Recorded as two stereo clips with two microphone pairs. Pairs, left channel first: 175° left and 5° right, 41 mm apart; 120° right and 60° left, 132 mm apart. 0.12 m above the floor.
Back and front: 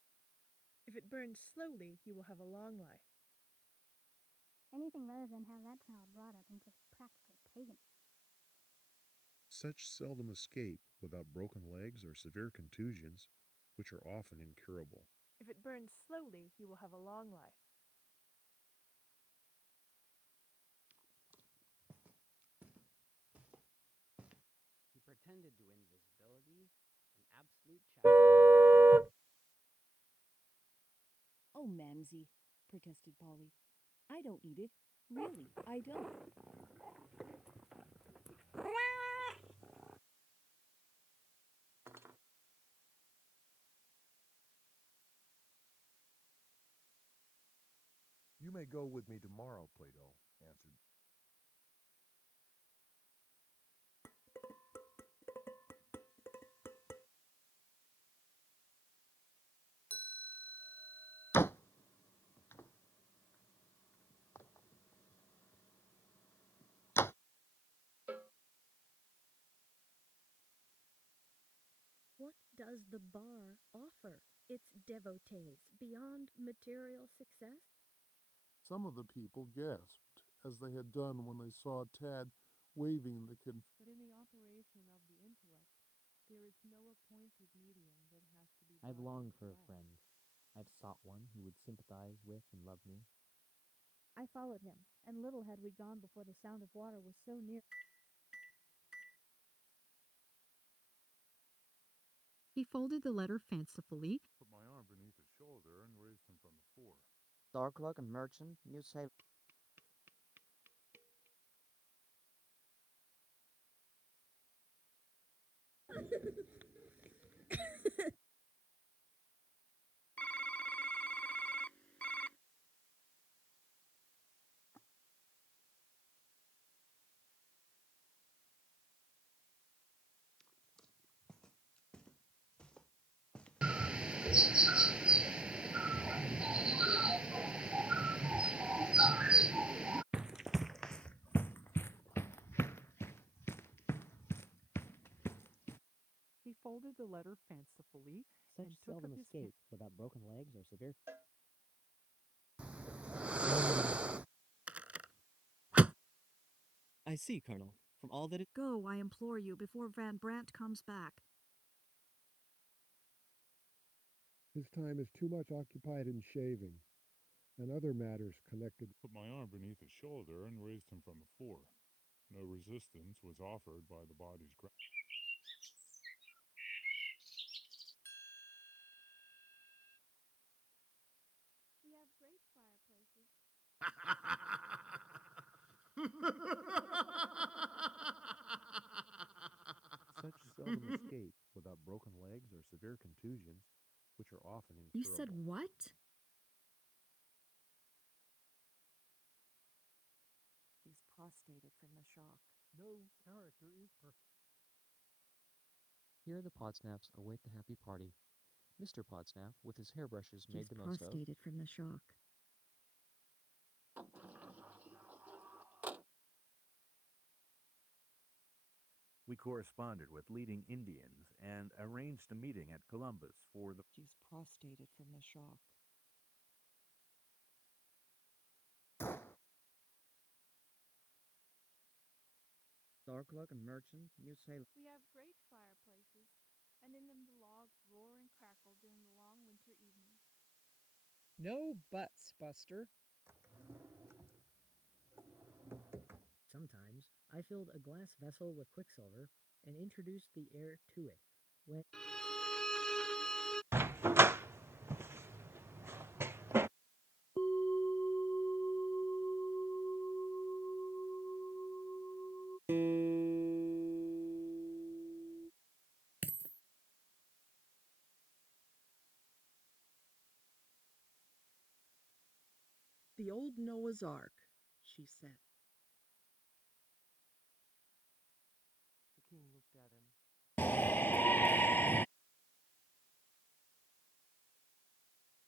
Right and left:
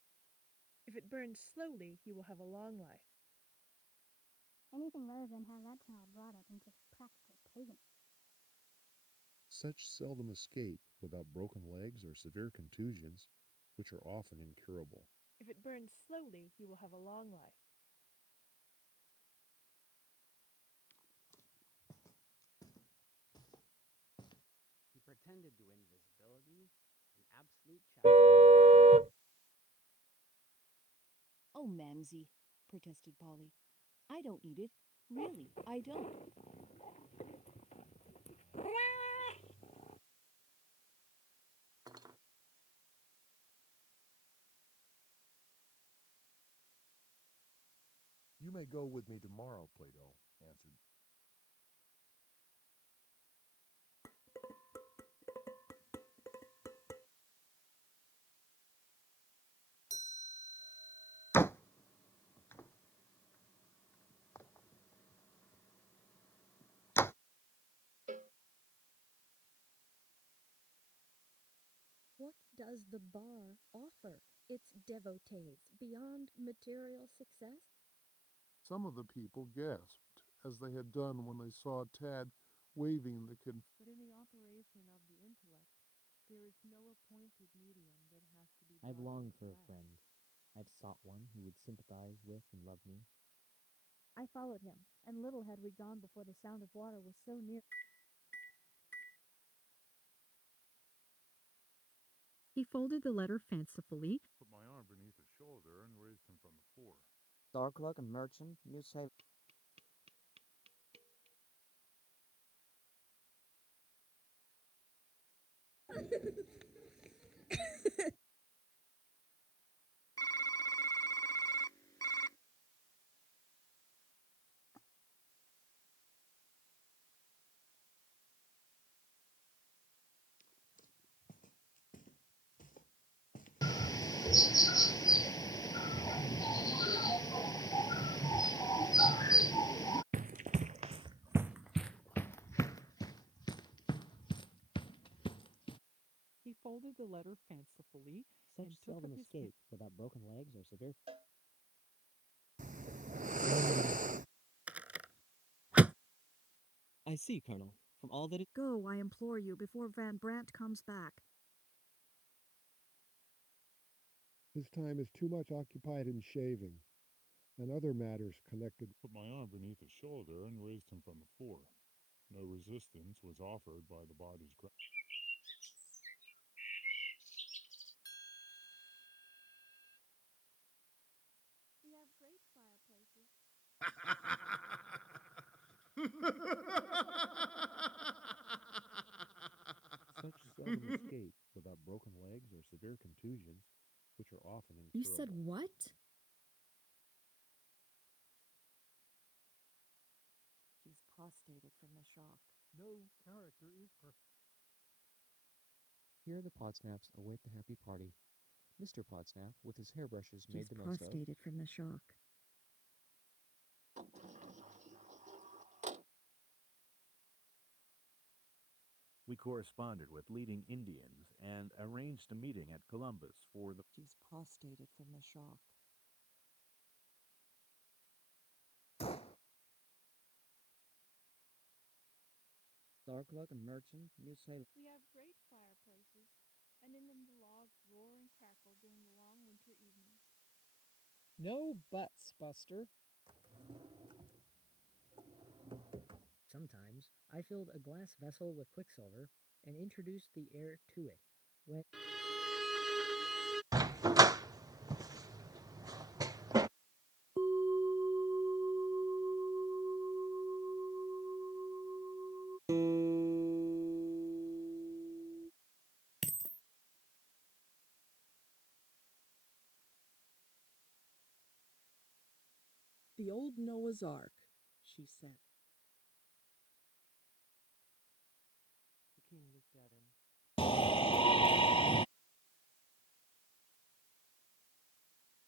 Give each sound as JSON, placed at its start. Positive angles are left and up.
{"t": 0.9, "sound": "a woman speaking", "azimuth_deg": 140}
{"t": 4.7, "sound": "a woman speaking", "azimuth_deg": -60}
{"t": 9.5, "sound": "a man speaking", "azimuth_deg": 100}
{"t": 15.4, "sound": "a woman speaking", "azimuth_deg": -140}
{"t": 20.9, "sound": "footsteps", "azimuth_deg": -45}
{"t": 24.9, "sound": "a man speaking", "azimuth_deg": -45}
{"t": 28.0, "sound": "a car horn", "azimuth_deg": 30}
{"t": 31.5, "sound": "a woman speaking", "azimuth_deg": 150}
{"t": 35.2, "sound": "a cat meowing", "azimuth_deg": -85}
{"t": 41.9, "sound": "cutlery clinking", "azimuth_deg": 0}
{"t": 48.4, "sound": "a man speaking", "azimuth_deg": -165}
{"t": 54.0, "sound": "dishes clattering", "azimuth_deg": 175}
{"t": 59.9, "sound": "a chime", "azimuth_deg": -140}
{"t": 61.3, "sound": "a door slam", "azimuth_deg": 170}
{"t": 68.1, "sound": "a cowbell", "azimuth_deg": 45}
{"t": 72.2, "sound": "a woman speaking", "azimuth_deg": 20}
{"t": 78.7, "sound": "a man speaking", "azimuth_deg": 165}
{"t": 83.8, "sound": "a woman speaking", "azimuth_deg": -50}
{"t": 88.8, "sound": "a man speaking", "azimuth_deg": 45}
{"t": 94.2, "sound": "a woman speaking", "azimuth_deg": -55}
{"t": 97.7, "sound": "a microwave", "azimuth_deg": -55}
{"t": 102.6, "sound": "a woman speaking", "azimuth_deg": -65}
{"t": 104.4, "sound": "a man speaking", "azimuth_deg": -15}
{"t": 107.5, "sound": "a man speaking", "azimuth_deg": -75}
{"t": 109.2, "sound": "tapping", "azimuth_deg": 20}
{"t": 115.9, "sound": "a cough", "azimuth_deg": -20}
{"t": 120.2, "sound": "typing on a keyboard", "azimuth_deg": -160}
{"t": 124.7, "sound": "a splash", "azimuth_deg": 175}
{"t": 130.4, "sound": "footsteps", "azimuth_deg": -105}
{"t": 133.6, "sound": "a bird", "azimuth_deg": -60}
{"t": 140.1, "sound": "running footsteps", "azimuth_deg": 65}
{"t": 146.4, "sound": "a woman speaking", "azimuth_deg": 30}
{"t": 148.5, "sound": "a man speaking", "azimuth_deg": -140}
{"t": 151.1, "sound": "a cowbell", "azimuth_deg": 15}
{"t": 152.6, "sound": "snoring", "azimuth_deg": 55}
{"t": 154.7, "sound": "a rattle", "azimuth_deg": -10}
{"t": 157.1, "sound": "a man speaking", "azimuth_deg": -90}
{"t": 158.6, "sound": "a woman speaking", "azimuth_deg": -100}
{"t": 164.6, "sound": "a man speaking", "azimuth_deg": -25}
{"t": 169.0, "sound": "a man speaking", "azimuth_deg": 80}
{"t": 174.8, "sound": "a bird", "azimuth_deg": -95}
{"t": 178.1, "sound": "a bell", "azimuth_deg": 180}
{"t": 181.8, "sound": "a woman speaking", "azimuth_deg": 0}
{"t": 183.8, "sound": "laughter", "azimuth_deg": -40}
{"t": 190.1, "sound": "a man speaking", "azimuth_deg": -100}
{"t": 194.9, "sound": "a woman speaking", "azimuth_deg": 50}
{"t": 200.8, "sound": "a woman speaking", "azimuth_deg": 5}
{"t": 202.7, "sound": "a man speaking", "azimuth_deg": -50}
{"t": 206.3, "sound": "a man speaking", "azimuth_deg": 70}
{"t": 210.5, "sound": "a woman speaking", "azimuth_deg": 170}
{"t": 214.0, "sound": "a sliding door", "azimuth_deg": 45}
{"t": 219.3, "sound": "a man speaking", "azimuth_deg": 10}
{"t": 223.9, "sound": "a woman speaking", "azimuth_deg": 125}
{"t": 229.0, "sound": "a gunshot", "azimuth_deg": -160}
{"t": 233.1, "sound": "a man speaking", "azimuth_deg": 45}
{"t": 234.8, "sound": "a woman speaking", "azimuth_deg": -95}
{"t": 241.4, "sound": "a woman speaking", "azimuth_deg": -75}
{"t": 243.3, "sound": "a drawer", "azimuth_deg": 10}
{"t": 246.5, "sound": "a man speaking", "azimuth_deg": -15}
{"t": 251.9, "sound": "a violin", "azimuth_deg": 145}
{"t": 253.7, "sound": "a dog barking", "azimuth_deg": 0}
{"t": 257.4, "sound": "a bell", "azimuth_deg": 135}
{"t": 262.7, "sound": "a guitar", "azimuth_deg": 0}
{"t": 266.2, "sound": "a dropped coin", "azimuth_deg": -30}
{"t": 273.2, "sound": "a woman speaking", "azimuth_deg": -130}
{"t": 279.2, "sound": "a woman speaking", "azimuth_deg": -125}
{"t": 280.6, "sound": "a shout", "azimuth_deg": -160}